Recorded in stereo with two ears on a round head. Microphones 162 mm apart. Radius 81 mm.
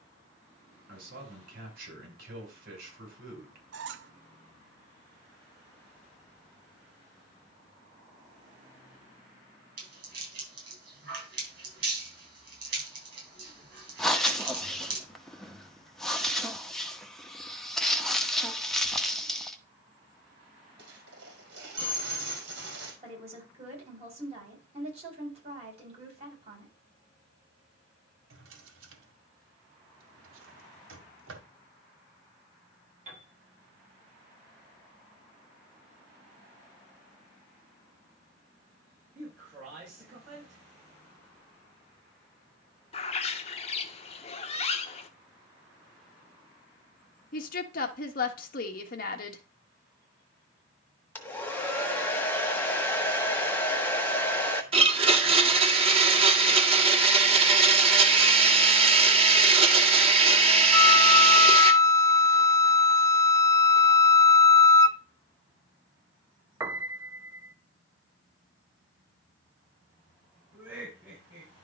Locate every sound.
0.9 s a man speaking: 55° right (ahead or behind), 5 m
3.7 s a squeak: 70° right (ahead or behind), 0.6 m
9.8 s a rattle: 55° right (ahead or behind), 6 m
14.0 s breathing: centre (ahead or behind), 0.9 m
20.8 s a dropped coin: 60° right (ahead or behind), 4 m
23.0 s a woman speaking: 35° right (ahead or behind), 5 m
28.3 s a drawer: 80° right, 1.9 m
33.1 s a piano: 40° right (ahead or behind), 6 m
39.1 s a man speaking: 40° right (ahead or behind), 5 m
42.9 s a bird: 35° left (ahead or behind), 0.9 m
47.3 s a woman speaking: 50° left (ahead or behind), 1.4 m
51.1 s a hair dryer: 10° left (ahead or behind), 1.3 m
54.7 s a blender: 30° right (ahead or behind), 1.5 m
60.7 s a flute: 15° left (ahead or behind), 0.5 m
66.6 s a piano: 15° right (ahead or behind), 0.6 m
70.5 s laughter: 20° right (ahead or behind), 4 m